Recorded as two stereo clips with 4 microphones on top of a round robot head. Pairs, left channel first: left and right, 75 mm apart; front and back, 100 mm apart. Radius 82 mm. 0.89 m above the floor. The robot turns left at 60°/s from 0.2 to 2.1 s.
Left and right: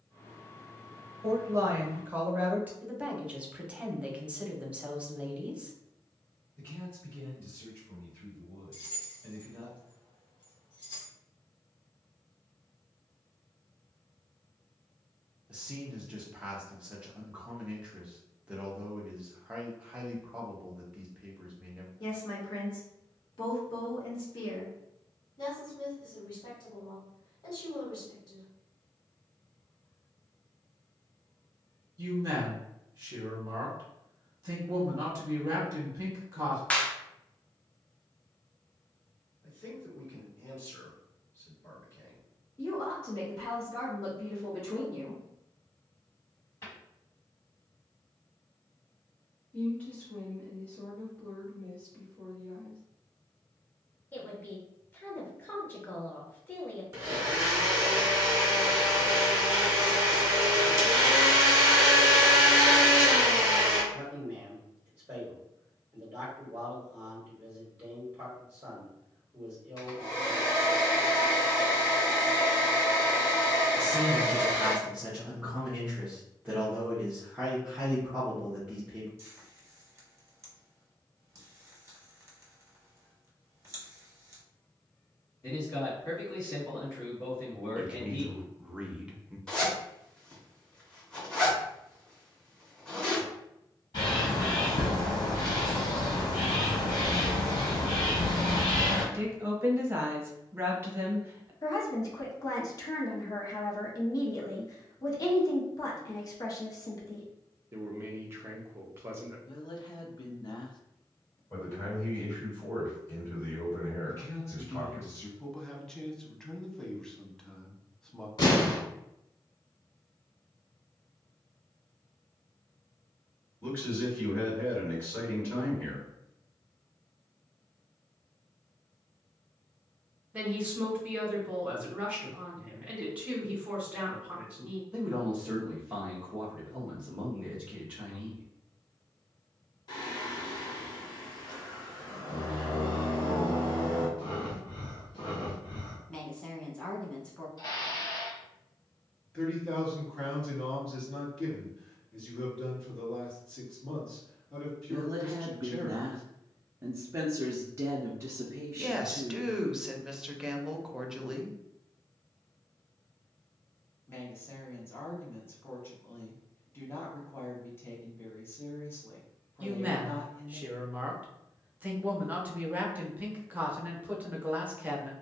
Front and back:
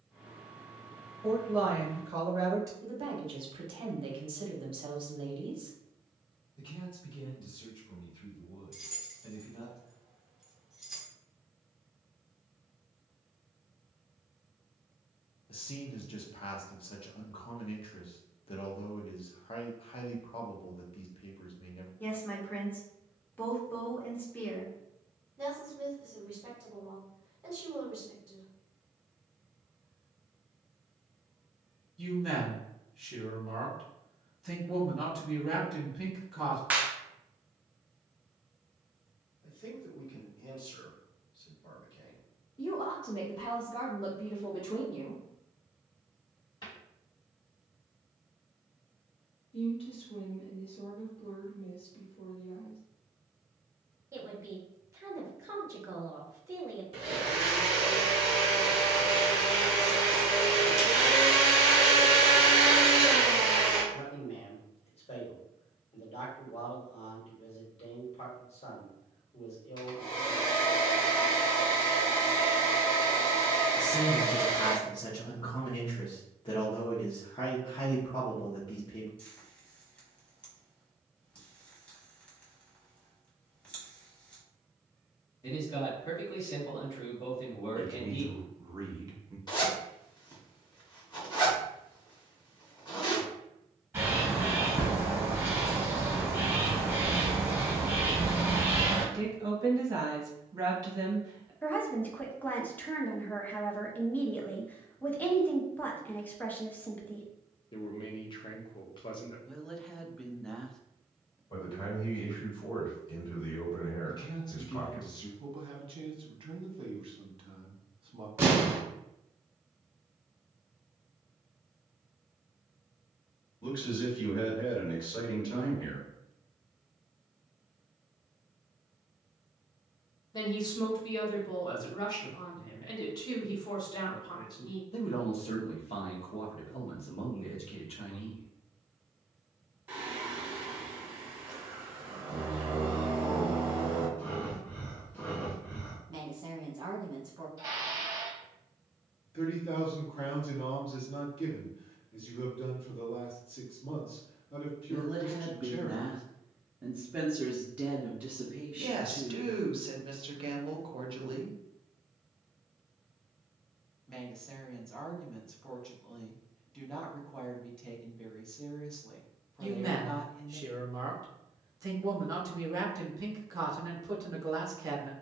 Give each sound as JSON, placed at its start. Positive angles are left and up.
{"t": 1.2, "sound": "a woman speaking", "azimuth_deg": -95, "distance_m": 0.8}
{"t": 2.8, "sound": "a woman speaking", "azimuth_deg": -160, "distance_m": 0.8}
{"t": 6.6, "sound": "a man speaking", "azimuth_deg": 30, "distance_m": 1.5}
{"t": 8.7, "sound": "keys jangling", "azimuth_deg": 95, "distance_m": 1.0}
{"t": 15.5, "sound": "a man speaking", "azimuth_deg": -15, "distance_m": 0.5}
{"t": 22.0, "sound": "a woman speaking", "azimuth_deg": 70, "distance_m": 1.0}
{"t": 25.4, "sound": "a woman speaking", "azimuth_deg": 110, "distance_m": 1.1}
{"t": 32.0, "sound": "a man speaking", "azimuth_deg": -90, "distance_m": 0.9}
{"t": 36.7, "sound": "a clap", "azimuth_deg": 130, "distance_m": 0.6}
{"t": 39.4, "sound": "a man speaking", "azimuth_deg": 40, "distance_m": 1.5}
{"t": 42.6, "sound": "a woman speaking", "azimuth_deg": 35, "distance_m": 0.8}
{"t": 46.6, "sound": "a cupboard door", "azimuth_deg": 30, "distance_m": 1.7}
{"t": 49.5, "sound": "a woman speaking", "azimuth_deg": 20, "distance_m": 1.0}
{"t": 54.1, "sound": "a woman speaking", "azimuth_deg": 135, "distance_m": 0.8}
{"t": 56.9, "sound": "a blender", "azimuth_deg": -130, "distance_m": 0.8}
{"t": 63.9, "sound": "a man speaking", "azimuth_deg": -20, "distance_m": 1.1}
{"t": 69.8, "sound": "a hair dryer", "azimuth_deg": 40, "distance_m": 1.1}
{"t": 73.8, "sound": "a man speaking", "azimuth_deg": -20, "distance_m": 0.8}
{"t": 79.2, "sound": "frying", "azimuth_deg": -70, "distance_m": 1.0}
{"t": 85.4, "sound": "a man speaking", "azimuth_deg": 50, "distance_m": 1.3}
{"t": 87.8, "sound": "a man speaking", "azimuth_deg": -160, "distance_m": 0.7}
{"t": 89.5, "sound": "a zipper", "azimuth_deg": 15, "distance_m": 1.2}
{"t": 93.9, "sound": "a bird", "azimuth_deg": 110, "distance_m": 1.4}
{"t": 99.1, "sound": "a woman speaking", "azimuth_deg": -135, "distance_m": 1.0}
{"t": 101.6, "sound": "a woman speaking", "azimuth_deg": 70, "distance_m": 0.7}
{"t": 107.7, "sound": "a man speaking", "azimuth_deg": -35, "distance_m": 0.5}
{"t": 109.5, "sound": "a woman speaking", "azimuth_deg": 80, "distance_m": 0.6}
{"t": 111.5, "sound": "a man speaking", "azimuth_deg": 35, "distance_m": 1.5}
{"t": 114.1, "sound": "a man speaking", "azimuth_deg": 40, "distance_m": 0.7}
{"t": 115.4, "sound": "a man speaking", "azimuth_deg": 170, "distance_m": 0.8}
{"t": 118.4, "sound": "an explosion", "azimuth_deg": 110, "distance_m": 1.3}
{"t": 123.6, "sound": "a man speaking", "azimuth_deg": 25, "distance_m": 1.7}
{"t": 130.3, "sound": "a woman speaking", "azimuth_deg": -25, "distance_m": 0.8}
{"t": 134.9, "sound": "a man speaking", "azimuth_deg": -15, "distance_m": 0.7}
{"t": 139.9, "sound": "singing", "azimuth_deg": 105, "distance_m": 1.0}
{"t": 144.2, "sound": "breathing", "azimuth_deg": 70, "distance_m": 0.7}
{"t": 146.1, "sound": "a woman speaking", "azimuth_deg": 160, "distance_m": 1.0}
{"t": 147.6, "sound": "dishes clattering", "azimuth_deg": 120, "distance_m": 0.9}
{"t": 149.3, "sound": "a man speaking", "azimuth_deg": 10, "distance_m": 1.4}
{"t": 154.9, "sound": "a woman speaking", "azimuth_deg": -115, "distance_m": 0.5}
{"t": 158.8, "sound": "a woman speaking", "azimuth_deg": -170, "distance_m": 0.6}
{"t": 164.1, "sound": "a woman speaking", "azimuth_deg": 75, "distance_m": 0.9}
{"t": 169.6, "sound": "a man speaking", "azimuth_deg": -150, "distance_m": 0.7}